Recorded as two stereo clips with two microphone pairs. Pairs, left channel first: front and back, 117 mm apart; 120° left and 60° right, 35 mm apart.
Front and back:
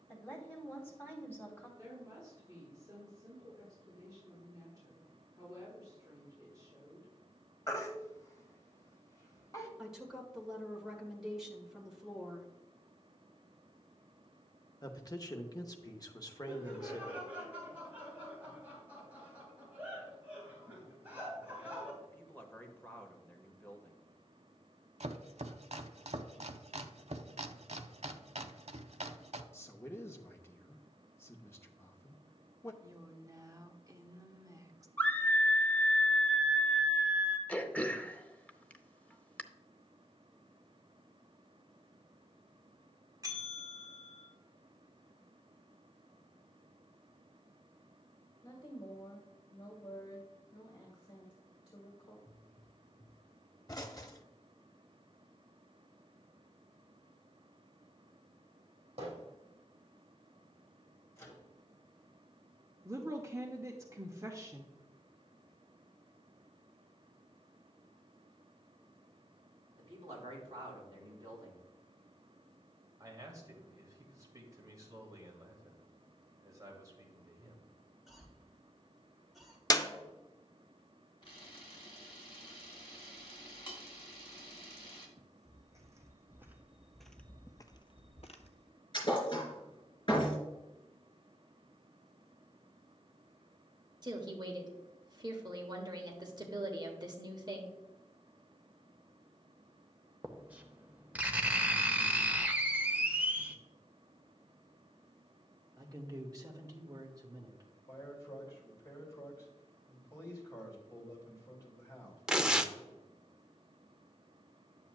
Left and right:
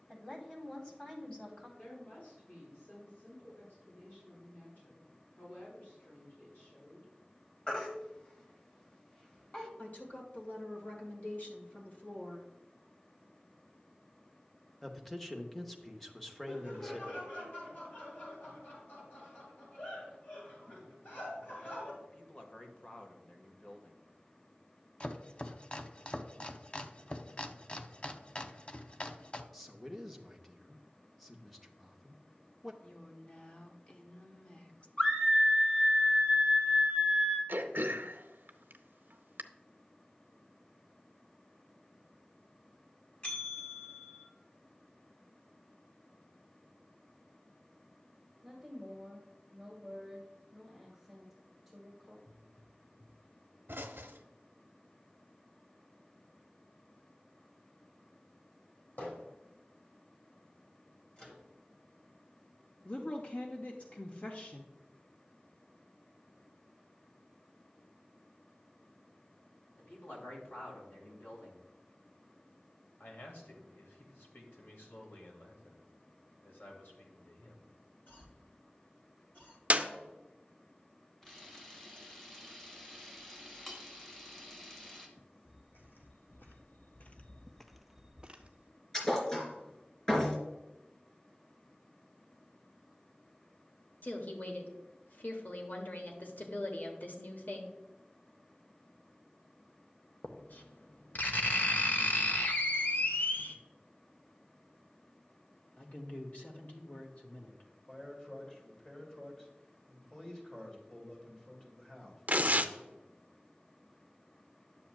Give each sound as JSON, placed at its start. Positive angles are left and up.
{"t": 0.1, "sound": "a woman speaking", "azimuth_deg": 70, "distance_m": 3.5}
{"t": 1.8, "sound": "a woman speaking", "azimuth_deg": 125, "distance_m": 3.5}
{"t": 7.7, "sound": "a baby crying", "azimuth_deg": 60, "distance_m": 1.4}
{"t": 9.8, "sound": "a woman speaking", "azimuth_deg": 95, "distance_m": 1.8}
{"t": 14.8, "sound": "a man speaking", "azimuth_deg": 40, "distance_m": 1.0}
{"t": 16.5, "sound": "laughter", "azimuth_deg": 110, "distance_m": 3.0}
{"t": 22.0, "sound": "a man speaking", "azimuth_deg": 75, "distance_m": 1.5}
{"t": 25.0, "sound": "chopping", "azimuth_deg": 180, "distance_m": 0.5}
{"t": 29.5, "sound": "a man speaking", "azimuth_deg": 40, "distance_m": 0.8}
{"t": 32.8, "sound": "a woman speaking", "azimuth_deg": 145, "distance_m": 0.9}
{"t": 35.0, "sound": "a scream", "azimuth_deg": 70, "distance_m": 1.9}
{"t": 37.5, "sound": "throat clearing", "azimuth_deg": -70, "distance_m": 0.6}
{"t": 43.2, "sound": "a bell", "azimuth_deg": 150, "distance_m": 1.3}
{"t": 48.4, "sound": "a woman speaking", "azimuth_deg": 35, "distance_m": 1.8}
{"t": 52.3, "sound": "a pop", "azimuth_deg": -55, "distance_m": 1.0}
{"t": 59.0, "sound": "hammering", "azimuth_deg": 150, "distance_m": 4.5}
{"t": 61.2, "sound": "a microwave", "azimuth_deg": 65, "distance_m": 2.0}
{"t": 62.9, "sound": "a woman speaking", "azimuth_deg": 130, "distance_m": 0.8}
{"t": 69.8, "sound": "a man speaking", "azimuth_deg": 135, "distance_m": 4.0}
{"t": 73.0, "sound": "a man speaking", "azimuth_deg": 125, "distance_m": 1.8}
{"t": 78.1, "sound": "a cough", "azimuth_deg": 95, "distance_m": 3.5}
{"t": 79.7, "sound": "a clap", "azimuth_deg": -35, "distance_m": 0.7}
{"t": 81.2, "sound": "a camera shutter", "azimuth_deg": 50, "distance_m": 2.0}
{"t": 85.2, "sound": "footsteps", "azimuth_deg": 125, "distance_m": 1.8}
{"t": 88.9, "sound": "a thud", "azimuth_deg": 50, "distance_m": 3.0}
{"t": 94.0, "sound": "a woman speaking", "azimuth_deg": 135, "distance_m": 1.2}
{"t": 100.2, "sound": "writing", "azimuth_deg": 105, "distance_m": 0.9}
{"t": 105.8, "sound": "a man speaking", "azimuth_deg": 135, "distance_m": 1.4}
{"t": 107.9, "sound": "a man speaking", "azimuth_deg": 60, "distance_m": 3.0}
{"t": 112.3, "sound": "tearing paper", "azimuth_deg": -90, "distance_m": 0.5}